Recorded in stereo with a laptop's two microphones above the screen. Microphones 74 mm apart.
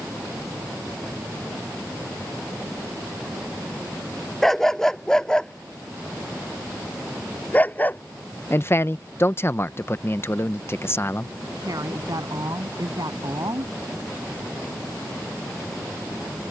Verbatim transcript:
And Fanny, don't tell Mark to put me into a lunatic asylum. Harry, is that all? Is that all?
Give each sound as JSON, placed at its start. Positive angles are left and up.
{"t": 4.4, "sound": "a dog barking", "side_deg": 5}
{"t": 8.5, "sound": "a man speaking", "side_deg": 35}
{"t": 11.6, "sound": "a woman speaking", "side_deg": -55}